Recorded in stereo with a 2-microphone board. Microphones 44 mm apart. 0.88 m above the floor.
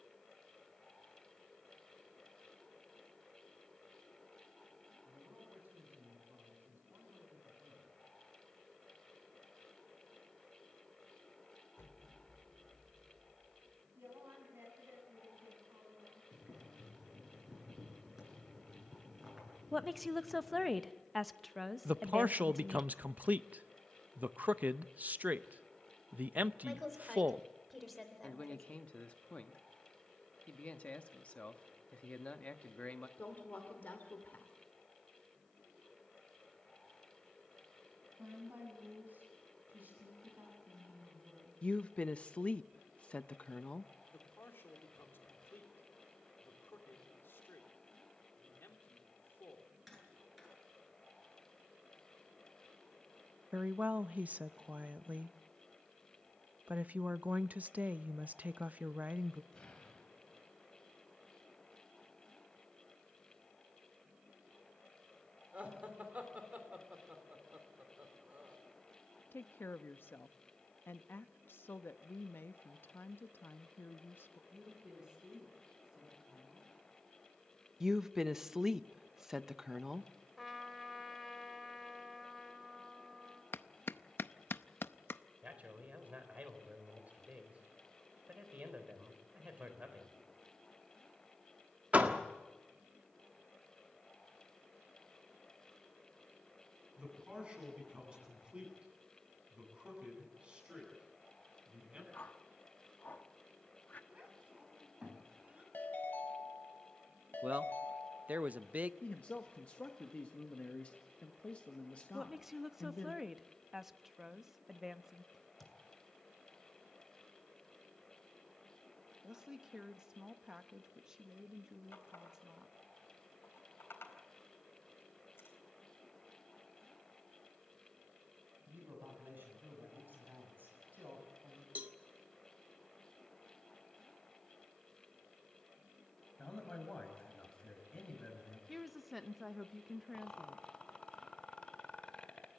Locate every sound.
5.0 s a man speaking: 50° right (ahead or behind), 7 m; by 8.0 s 60° right (ahead or behind), 8.5 m
11.8 s an explosion: 85° left, 1.5 m
13.9 s a woman speaking: 75° right (ahead or behind), 8.5 m
16.3 s boiling: 15° right (ahead or behind), 8 m
19.7 s a woman speaking: centre (ahead or behind), 0.6 m
21.9 s a man speaking: 45° right (ahead or behind), 0.5 m
26.6 s a woman speaking: centre (ahead or behind), 3.5 m
28.2 s a man speaking: 35° left (ahead or behind), 1.1 m
33.2 s a woman speaking: 45° left (ahead or behind), 2.5 m
38.2 s a woman speaking: 45° right (ahead or behind), 8 m
41.6 s a woman speaking: 30° left (ahead or behind), 0.6 m
44.1 s a man speaking: 65° left (ahead or behind), 3 m
49.9 s tapping: centre (ahead or behind), 9.5 m
53.5 s a woman speaking: 40° right (ahead or behind), 0.5 m
59.5 s an explosion: 20° left (ahead or behind), 4.5 m
65.5 s laughter: 35° right (ahead or behind), 3.5 m
69.3 s a woman speaking: 60° left (ahead or behind), 0.8 m
74.5 s a woman speaking: 15° right (ahead or behind), 7.5 m
77.8 s a woman speaking: 15° right (ahead or behind), 0.7 m
80.4 s a trumpet: centre (ahead or behind), 1.8 m
83.5 s a clap: 65° left (ahead or behind), 0.7 m
85.4 s a man speaking: 35° right (ahead or behind), 3.5 m
91.9 s a door slam: 35° right (ahead or behind), 1.6 m
97.0 s a man speaking: 25° right (ahead or behind), 9 m
102.1 s a whoosh: 45° left (ahead or behind), 0.9 m
104.1 s a child speaking: 30° right (ahead or behind), 5.5 m
105.7 s a ringtone: 55° left (ahead or behind), 2.5 m
107.4 s a man speaking: 40° right (ahead or behind), 0.5 m
109.0 s a man speaking: 30° left (ahead or behind), 1.4 m
112.1 s a woman speaking: 10° right (ahead or behind), 0.8 m
115.3 s a crack: 5° left (ahead or behind), 3 m
119.2 s a woman speaking: 15° right (ahead or behind), 1.3 m
121.9 s a running tap: 70° left (ahead or behind), 4 m
128.7 s a man speaking: 55° right (ahead or behind), 6.5 m
131.8 s a cowbell: 45° right (ahead or behind), 1.1 m
136.4 s a man speaking: 20° left (ahead or behind), 6 m
138.7 s a woman speaking: 5° right (ahead or behind), 0.6 m
140.1 s a rattle: 30° left (ahead or behind), 1.4 m